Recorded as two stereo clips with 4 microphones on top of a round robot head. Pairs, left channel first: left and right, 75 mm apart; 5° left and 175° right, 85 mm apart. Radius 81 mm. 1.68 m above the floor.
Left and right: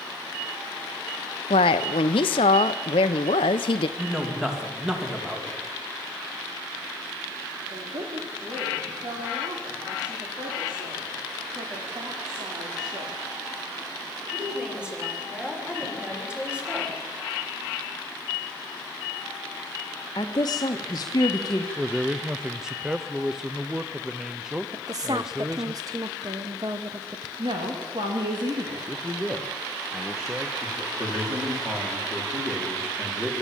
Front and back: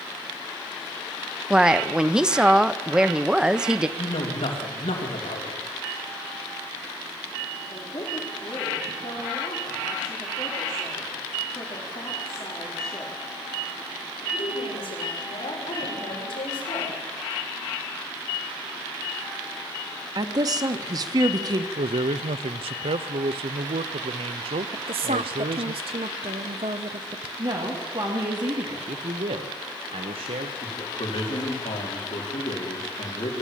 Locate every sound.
1.5 s a woman speaking: 105° left, 0.7 m
4.0 s a man speaking: 5° right, 3 m
7.7 s a woman speaking: 50° right, 3.5 m
14.3 s a woman speaking: 10° right, 6.5 m
20.1 s a woman speaking: 145° left, 1.4 m
21.8 s a man speaking: 175° right, 0.7 m
24.7 s a woman speaking: 145° right, 1.0 m
27.4 s a woman speaking: 130° right, 2.5 m
28.9 s a man speaking: 175° right, 1.1 m
30.6 s a man speaking: 25° right, 5 m